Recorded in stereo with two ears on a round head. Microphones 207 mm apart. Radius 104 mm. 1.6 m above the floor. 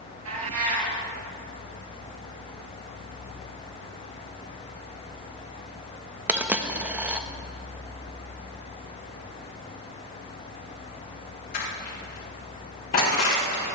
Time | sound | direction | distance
0.2 | a cat meowing | 65° right (ahead or behind) | 5 m
6.3 | a dropped coin | 5° right (ahead or behind) | 0.9 m
11.5 | crushing | 40° left (ahead or behind) | 5.5 m